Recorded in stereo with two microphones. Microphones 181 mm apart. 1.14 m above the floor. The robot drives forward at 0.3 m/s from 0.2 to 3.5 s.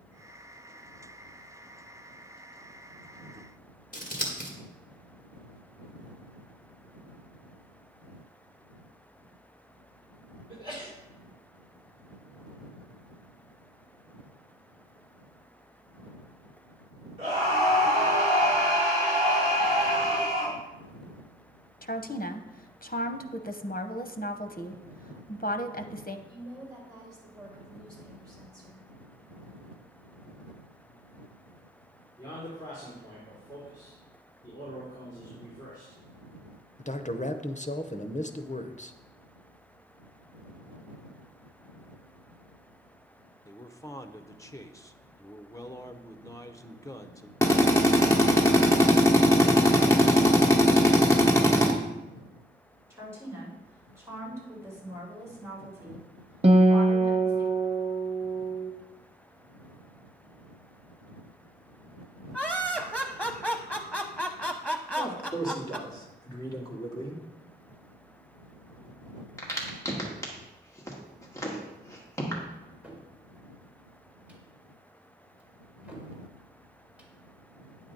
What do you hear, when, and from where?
3.9 s scissors: 45° left (ahead or behind), 1.7 m
10.5 s a sneeze: 30° right (ahead or behind), 4 m
17.2 s a scream: 35° right (ahead or behind), 3 m
21.8 s a woman speaking: 50° left (ahead or behind), 0.8 m
26.3 s a woman speaking: 20° right (ahead or behind), 5 m
32.2 s a man speaking: 20° left (ahead or behind), 3 m
36.8 s a man speaking: 40° left (ahead or behind), 0.7 m
43.5 s a man speaking: 15° left (ahead or behind), 0.6 m
47.4 s a drill: 15° left (ahead or behind), 1.1 m
52.9 s a woman speaking: 15° right (ahead or behind), 3.5 m
56.4 s a guitar: 30° right (ahead or behind), 0.6 m
62.3 s laughter: 5° right (ahead or behind), 0.6 m
65.0 s a man speaking: 20° left (ahead or behind), 2.5 m
69.4 s a crack: 15° left (ahead or behind), 1.8 m
72.8 s a cupboard door: 10° right (ahead or behind), 1.7 m